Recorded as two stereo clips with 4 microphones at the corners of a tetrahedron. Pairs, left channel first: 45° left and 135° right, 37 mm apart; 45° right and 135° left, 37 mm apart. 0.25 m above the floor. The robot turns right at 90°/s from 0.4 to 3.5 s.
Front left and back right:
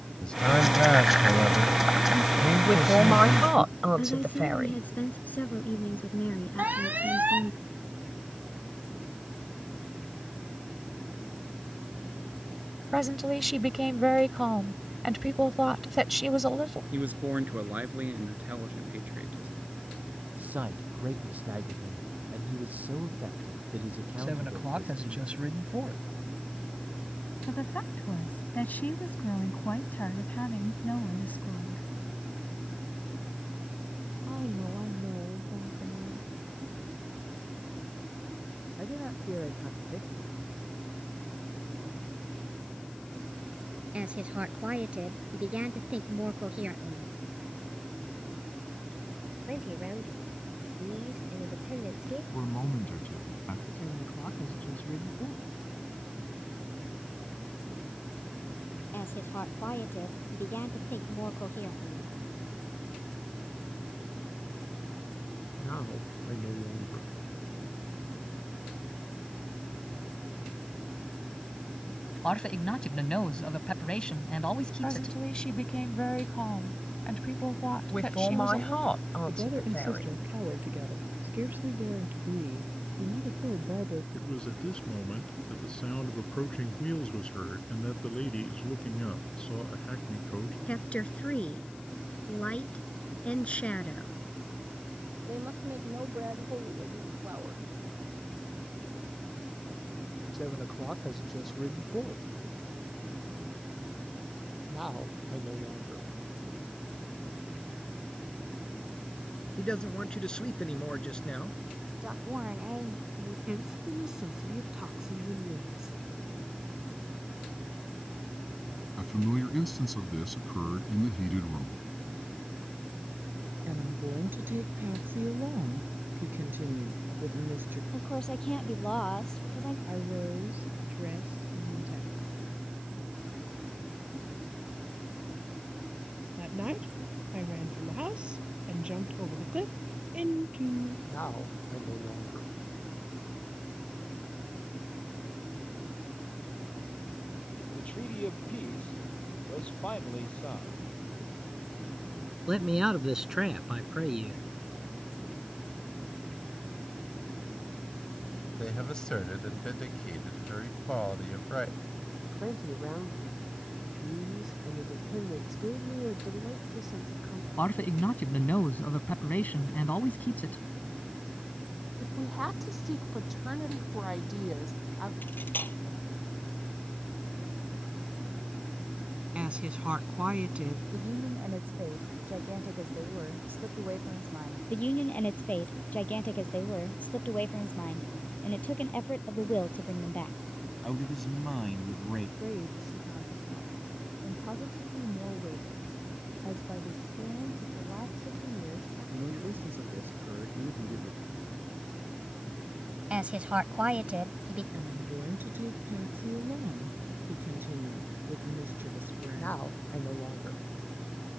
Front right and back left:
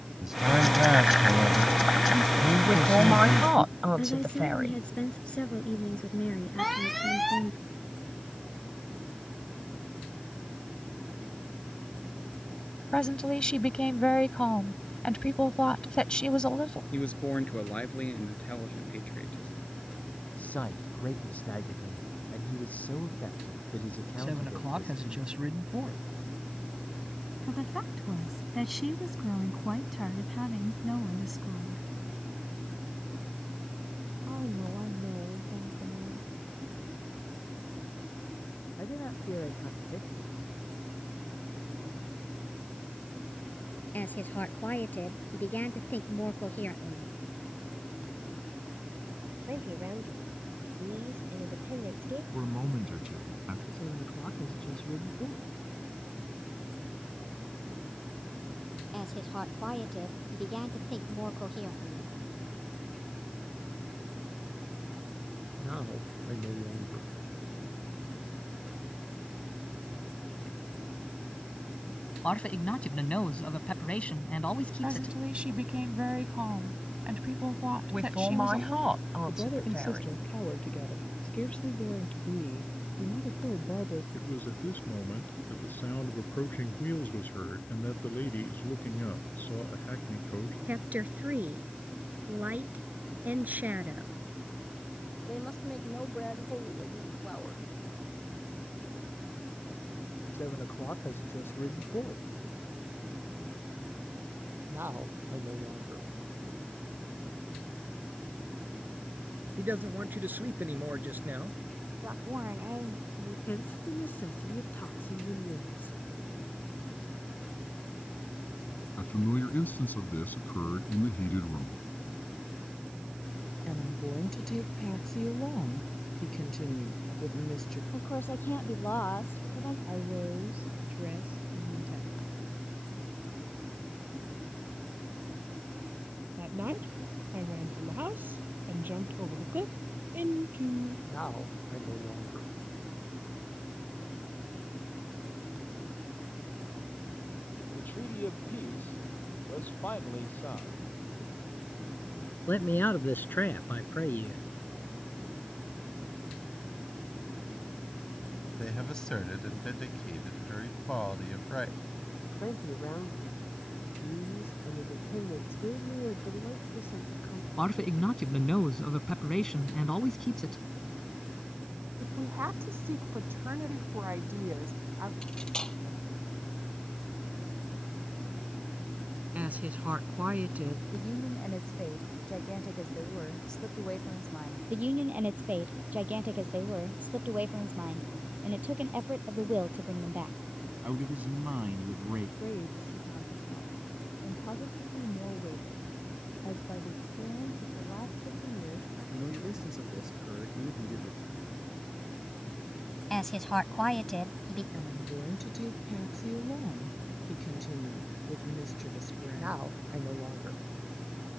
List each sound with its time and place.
0.2 s a man speaking: 75° left; by 3.6 s 5° right
2.6 s a man speaking: 110° left; by 4.8 s 175° right
4.0 s a woman speaking: 15° left
6.6 s an alarm: 135° right
12.9 s a woman speaking: 50° right
16.9 s a man speaking: 95° right
20.4 s a man speaking: 90° right
24.2 s a man speaking: 170° right
27.5 s a woman speaking: 50° left
34.3 s a woman speaking: 170° left
38.8 s a man speaking: 50° right
43.9 s a woman speaking: 80° right
49.4 s a woman speaking: 160° left
52.3 s a man speaking: 80° left
53.7 s a man speaking: 15° left
58.9 s a woman speaking: 45° left
65.6 s a man speaking: 60° left
72.2 s a man speaking: 5° right
74.8 s a woman speaking: 100° left
77.9 s a man speaking: 80° left
79.3 s a woman speaking: 105° right
84.1 s a man speaking: 15° right
90.7 s a woman speaking: 100° left
95.3 s a woman speaking: 120° right
100.3 s a man speaking: 40° right
104.7 s a man speaking: 140° left
109.6 s a man speaking: 110° left
112.0 s a woman speaking: 160° left
113.5 s a woman speaking: 60° right
119.0 s a man speaking: 40° right
123.7 s a woman speaking: 120° right
127.9 s a woman speaking: 25° right
129.9 s a woman speaking: 175° right
136.4 s a woman speaking: 165° left
141.1 s a man speaking: 20° left
147.8 s a man speaking: 5° right
152.5 s a man speaking: 60° right
158.6 s a man speaking: 5° left
162.3 s a woman speaking: 50° right
167.6 s a man speaking: 30° left
172.0 s a woman speaking: 145° left
175.2 s cutlery clinking: 25° left
179.3 s a woman speaking: 175° left
180.9 s a woman speaking: 110° right
184.7 s a woman speaking: 95° left
190.8 s a man speaking: 135° left
192.4 s a woman speaking: 50° right
199.0 s a man speaking: 150° right
203.1 s a woman speaking: 115° right
204.7 s a woman speaking: 130° right
209.4 s a man speaking: 85° left